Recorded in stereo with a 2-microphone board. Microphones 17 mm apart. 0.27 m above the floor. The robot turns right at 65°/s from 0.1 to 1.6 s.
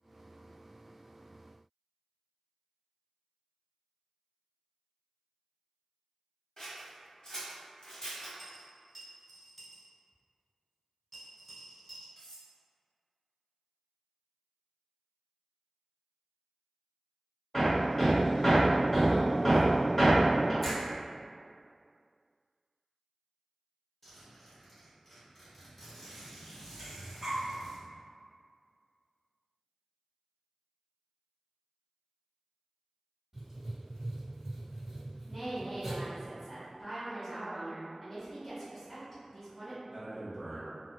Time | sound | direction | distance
6.6 | scissors | 40° left (ahead or behind) | 1.0 m
8.4 | a dropped coin | 10° left (ahead or behind) | 1.0 m
12.2 | cutlery clinking | 35° left (ahead or behind) | 0.9 m
17.5 | hammering | 15° left (ahead or behind) | 1.2 m
20.6 | a finger snap | 15° left (ahead or behind) | 1.2 m
24.0 | a zipper | 15° left (ahead or behind) | 1.3 m
26.8 | breathing | 5° right (ahead or behind) | 1.7 m
33.3 | writing | 30° right (ahead or behind) | 1.7 m
35.3 | a woman speaking | 10° left (ahead or behind) | 1.7 m
39.9 | a man speaking | 30° right (ahead or behind) | 1.2 m